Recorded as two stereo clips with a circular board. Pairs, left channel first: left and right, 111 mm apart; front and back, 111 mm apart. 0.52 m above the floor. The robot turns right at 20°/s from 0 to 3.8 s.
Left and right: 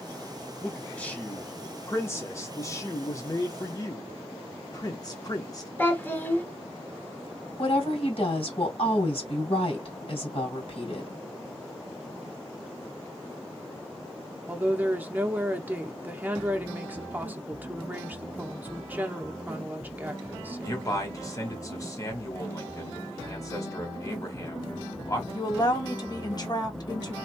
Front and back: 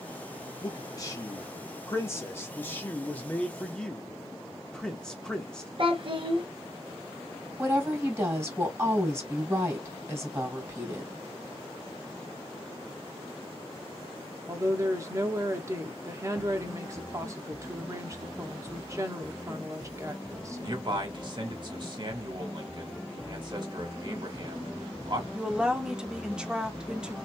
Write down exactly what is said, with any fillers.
Look at this shoe. Princess, this shoe was made for you. Prince, Prince. Daddy. Whatever he does will always be right, Isabel repeated. Although there is nowhere a date, the handwriting makes it possible to arrange the poems with general chronologic accuracy. Nearby, descendants of Samuel Lincoln, ancestor of Abraham, ought to allow me to be entrapped into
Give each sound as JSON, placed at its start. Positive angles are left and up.
{"t": 0.6, "sound": "a man speaking", "azimuth_deg": 15, "distance_m": 1.0}
{"t": 5.8, "sound": "a child speaking", "azimuth_deg": 160, "distance_m": 1.0}
{"t": 7.6, "sound": "a woman speaking", "azimuth_deg": 110, "distance_m": 2.5}
{"t": 14.5, "sound": "a woman speaking", "azimuth_deg": -150, "distance_m": 0.7}
{"t": 20.6, "sound": "a man speaking", "azimuth_deg": 145, "distance_m": 1.6}
{"t": 25.3, "sound": "a woman speaking", "azimuth_deg": 105, "distance_m": 1.1}